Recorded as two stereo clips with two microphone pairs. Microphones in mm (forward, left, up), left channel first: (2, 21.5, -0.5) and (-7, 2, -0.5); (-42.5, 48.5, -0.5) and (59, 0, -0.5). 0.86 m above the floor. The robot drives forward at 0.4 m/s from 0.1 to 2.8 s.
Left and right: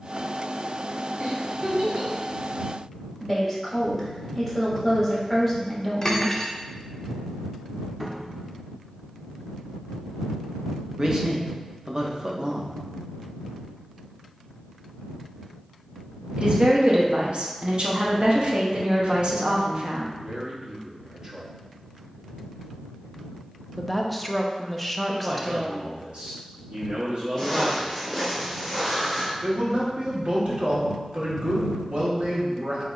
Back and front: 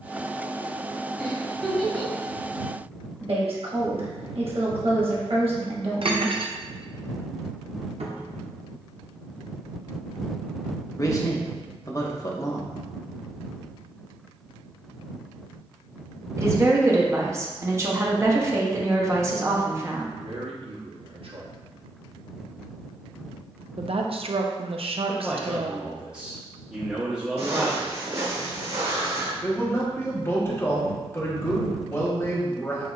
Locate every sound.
1.2 s a giggle: 110° right, 1.4 m; by 2.1 s 125° right, 1.6 m
3.2 s a woman speaking: 20° right, 1.4 m
6.0 s cutlery clinking: 5° left, 0.5 m
8.0 s a cupboard door: 20° right, 0.7 m
11.0 s a man speaking: 160° right, 0.8 m
16.4 s a woman speaking: 85° right, 0.9 m
20.2 s a man speaking: 50° right, 1.1 m
23.8 s a woman speaking: 15° right, 0.5 m
25.1 s a man speaking: 105° right, 1.0 m
27.4 s footsteps: 20° right, 1.9 m; by 29.3 s 30° right, 3.5 m
29.4 s a man speaking: 140° right, 1.2 m